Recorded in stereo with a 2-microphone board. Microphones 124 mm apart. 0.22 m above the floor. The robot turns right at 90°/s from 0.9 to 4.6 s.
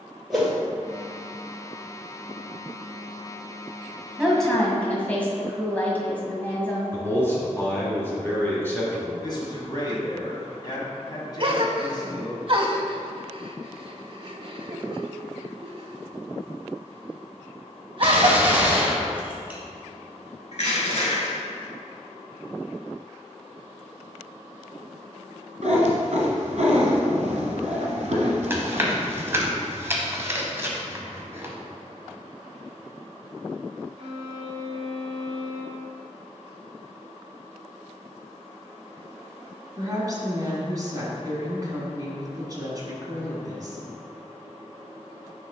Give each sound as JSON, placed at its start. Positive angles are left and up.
{"t": 0.3, "sound": "a whoosh", "side_deg": -5, "distance_m": 2.0}
{"t": 4.2, "sound": "a woman speaking", "azimuth_deg": -15, "distance_m": 1.4}
{"t": 6.9, "sound": "a man speaking", "side_deg": 15, "distance_m": 1.7}
{"t": 9.2, "sound": "a man speaking", "side_deg": 35, "distance_m": 1.6}
{"t": 11.4, "sound": "a gasp", "side_deg": -45, "distance_m": 0.6}
{"t": 18.0, "sound": "a gunshot", "side_deg": -15, "distance_m": 1.3}
{"t": 20.5, "sound": "crushing", "side_deg": 60, "distance_m": 2.0}
{"t": 25.6, "sound": "a cat meowing", "side_deg": -65, "distance_m": 1.3}
{"t": 28.5, "sound": "chewing", "side_deg": -20, "distance_m": 1.0}
{"t": 34.0, "sound": "a violin", "side_deg": -45, "distance_m": 1.7}
{"t": 39.8, "sound": "a woman speaking", "side_deg": -30, "distance_m": 1.5}